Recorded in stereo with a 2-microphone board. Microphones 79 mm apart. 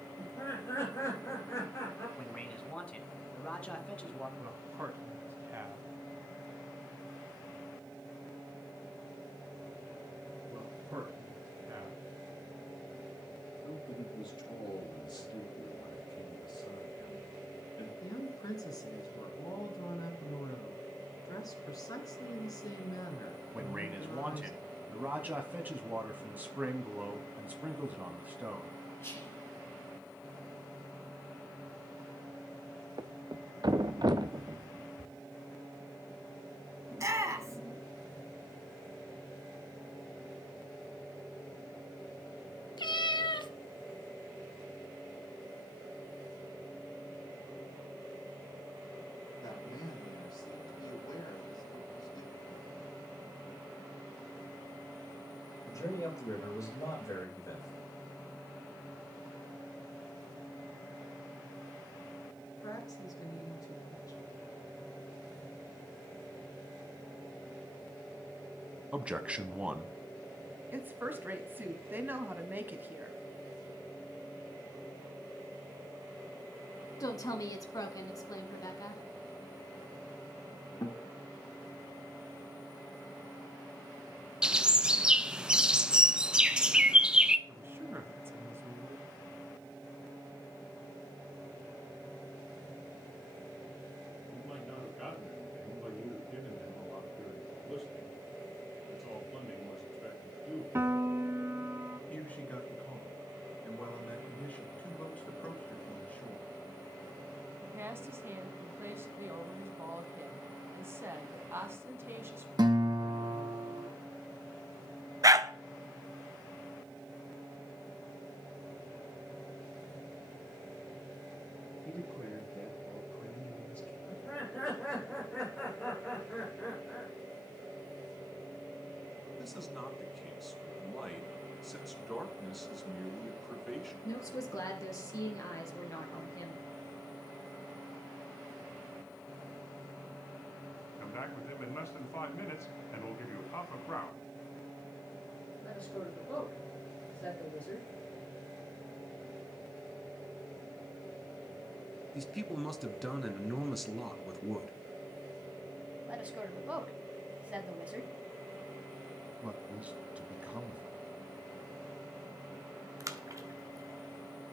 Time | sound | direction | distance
0.2 | laughter | 40° left (ahead or behind) | 6 m
2.2 | a man speaking | 15° left (ahead or behind) | 1.7 m
4.4 | a man speaking | 35° right (ahead or behind) | 1.6 m
10.5 | a man speaking | 45° right (ahead or behind) | 2 m
13.6 | a man speaking | 80° left | 5 m
18.0 | a woman speaking | 55° left (ahead or behind) | 2 m
23.5 | a man speaking | 20° right (ahead or behind) | 1.4 m
29.0 | whispering | 25° left (ahead or behind) | 7.5 m
33.0 | a thud | 65° right (ahead or behind) | 1.0 m
36.9 | a shout | 40° right (ahead or behind) | 2 m
42.8 | a cat meowing | 75° left (ahead or behind) | 0.7 m
49.4 | a man speaking | 70° left (ahead or behind) | 4.5 m
55.6 | a man speaking | 45° left (ahead or behind) | 6 m
62.6 | a woman speaking | 50° left (ahead or behind) | 2.5 m
68.9 | a man speaking | 15° right (ahead or behind) | 1.0 m
70.7 | a woman speaking | 25° right (ahead or behind) | 1.3 m
77.0 | a woman speaking | 50° left (ahead or behind) | 1.8 m
80.8 | a guitar | 50° left (ahead or behind) | 1.5 m
84.4 | a bird | 10° right (ahead or behind) | 0.6 m
87.5 | a man speaking | 30° right (ahead or behind) | 1.2 m
94.3 | a man speaking | centre (ahead or behind) | 5.5 m
100.8 | a piano | 30° right (ahead or behind) | 0.5 m
102.1 | a man speaking | 20° left (ahead or behind) | 3 m
107.6 | a woman speaking | 30° right (ahead or behind) | 1.6 m
112.6 | a guitar | 65° right (ahead or behind) | 1.4 m
115.2 | a dog barking | 50° right (ahead or behind) | 0.6 m
121.8 | a man speaking | 25° left (ahead or behind) | 3 m
124.1 | laughter | 5° left (ahead or behind) | 8.5 m
129.4 | a man speaking | centre (ahead or behind) | 2.5 m
134.0 | a woman speaking | 50° left (ahead or behind) | 3 m
141.0 | a man speaking | 35° left (ahead or behind) | 1.8 m
145.6 | a woman speaking | 15° left (ahead or behind) | 7 m
152.1 | a man speaking | centre (ahead or behind) | 1.5 m
156.1 | a woman speaking | 20° right (ahead or behind) | 1.6 m
159.4 | a man speaking | 20° right (ahead or behind) | 1.1 m
163.0 | a splash | 45° right (ahead or behind) | 1.0 m